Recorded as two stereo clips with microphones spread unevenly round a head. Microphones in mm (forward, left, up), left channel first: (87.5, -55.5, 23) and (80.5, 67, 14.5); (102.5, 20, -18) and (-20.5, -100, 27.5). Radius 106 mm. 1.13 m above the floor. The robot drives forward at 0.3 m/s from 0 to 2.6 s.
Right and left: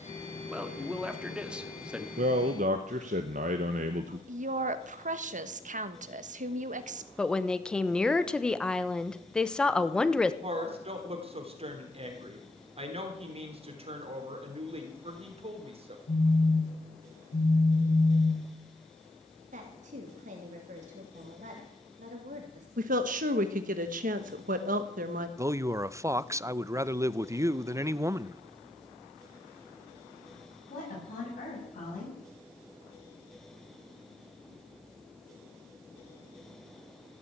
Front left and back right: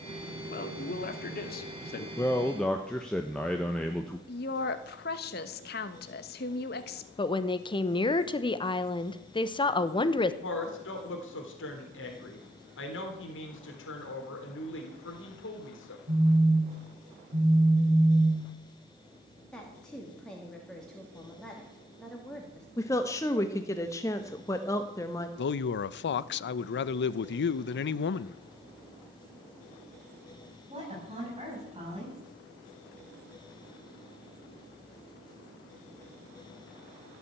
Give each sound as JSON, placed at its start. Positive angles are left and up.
{"t": 0.5, "sound": "a man speaking", "azimuth_deg": 10, "distance_m": 2.0}
{"t": 2.2, "sound": "a man speaking", "azimuth_deg": 120, "distance_m": 0.6}
{"t": 4.3, "sound": "a woman speaking", "azimuth_deg": 85, "distance_m": 1.1}
{"t": 7.2, "sound": "a woman speaking", "azimuth_deg": 0, "distance_m": 1.1}
{"t": 10.4, "sound": "a woman speaking", "azimuth_deg": 55, "distance_m": 3.5}
{"t": 16.1, "sound": "a phone buzzing", "azimuth_deg": -80, "distance_m": 3.5}
{"t": 19.5, "sound": "a woman speaking", "azimuth_deg": 130, "distance_m": 2.5}
{"t": 22.8, "sound": "a woman speaking", "azimuth_deg": 120, "distance_m": 1.0}
{"t": 25.4, "sound": "a man speaking", "azimuth_deg": 25, "distance_m": 0.6}
{"t": 30.7, "sound": "a woman speaking", "azimuth_deg": -80, "distance_m": 7.5}